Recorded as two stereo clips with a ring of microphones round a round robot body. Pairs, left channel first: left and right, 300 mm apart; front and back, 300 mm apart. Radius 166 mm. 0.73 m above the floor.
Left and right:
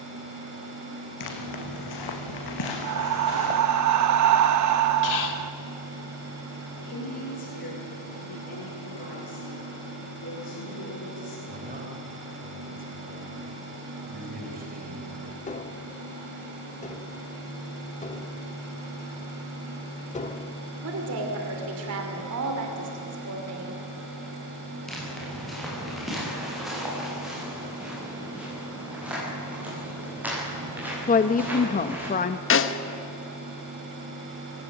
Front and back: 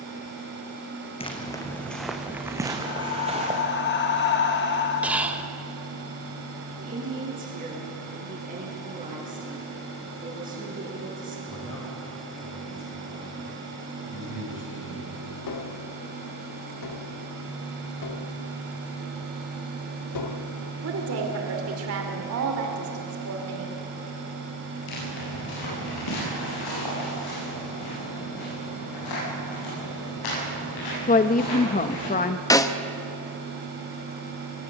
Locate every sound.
1.2 s footsteps: 70° left, 2.5 m; by 3.6 s 115° left, 4 m
2.8 s breathing: 60° right, 0.8 m
5.0 s whispering: 95° left, 2 m
6.8 s a woman speaking: 115° left, 10 m
11.5 s a man speaking: 30° right, 4 m
15.5 s tapping: 20° left, 1.0 m
20.8 s a woman speaking: 135° right, 2.5 m
24.9 s footsteps: straight ahead, 9.5 m; by 32.1 s 5° right, 14.5 m
31.1 s a woman speaking: 45° left, 0.6 m
32.5 s a snare drum: 75° left, 1.1 m